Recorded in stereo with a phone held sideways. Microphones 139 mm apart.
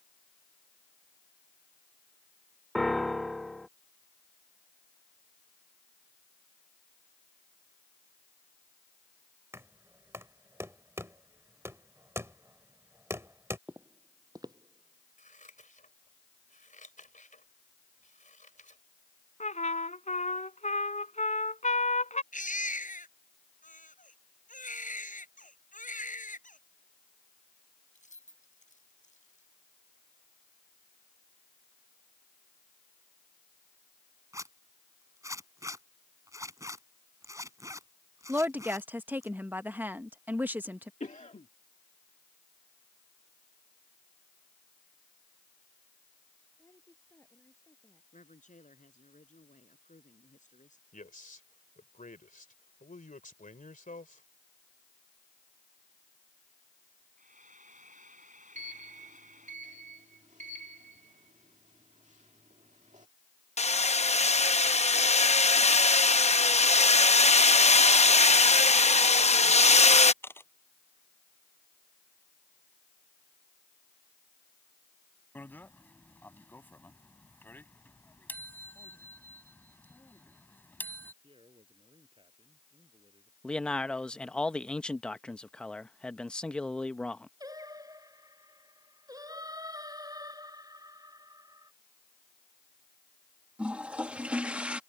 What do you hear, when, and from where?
2.8 s a piano: centre (ahead or behind)
9.5 s knocking: 20° right (ahead or behind)
13.7 s footsteps: 10° right (ahead or behind); by 15.1 s 40° right (ahead or behind)
15.2 s scissors: 70° left (ahead or behind)
19.4 s a trumpet: 60° left (ahead or behind)
22.3 s a baby crying: 70° left (ahead or behind)
27.9 s keys jangling: 65° left (ahead or behind)
34.3 s a zipper: 20° right (ahead or behind)
38.3 s a woman speaking: 15° right (ahead or behind)
41.0 s a cough: 60° left (ahead or behind)
46.6 s a woman speaking: 25° left (ahead or behind)
48.1 s a woman speaking: 65° left (ahead or behind)
50.9 s a man speaking: 75° left (ahead or behind)
57.2 s frying: 70° right (ahead or behind)
58.5 s a sliding door: 60° right (ahead or behind)
63.6 s hammering: 50° left (ahead or behind)
70.2 s a camera shutter: 15° left (ahead or behind)
75.3 s a bicycle bell: 15° left (ahead or behind)
81.2 s a man speaking: 40° right (ahead or behind)
83.4 s a man speaking: 5° left (ahead or behind)
87.4 s singing: 25° right (ahead or behind)
93.6 s a toilet flushing: 10° right (ahead or behind)